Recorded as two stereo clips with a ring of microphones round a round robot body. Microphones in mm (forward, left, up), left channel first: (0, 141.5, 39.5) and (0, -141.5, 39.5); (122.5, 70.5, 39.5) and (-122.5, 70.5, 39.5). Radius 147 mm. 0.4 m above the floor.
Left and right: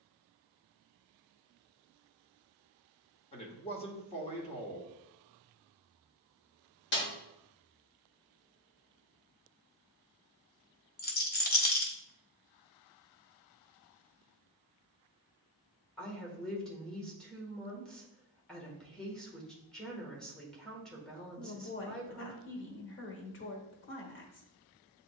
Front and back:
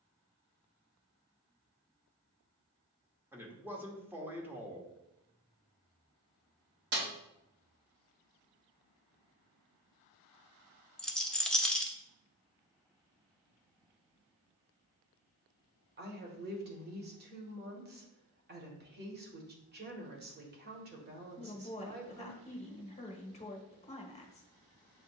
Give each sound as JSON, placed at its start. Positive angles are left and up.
{"t": 3.3, "sound": "a man speaking", "azimuth_deg": 110, "distance_m": 1.0}
{"t": 6.9, "sound": "a snare drum", "azimuth_deg": 140, "distance_m": 1.9}
{"t": 11.0, "sound": "a rattle", "azimuth_deg": 85, "distance_m": 0.8}
{"t": 16.0, "sound": "a woman speaking", "azimuth_deg": 175, "distance_m": 1.4}
{"t": 21.4, "sound": "a woman speaking", "azimuth_deg": 55, "distance_m": 1.3}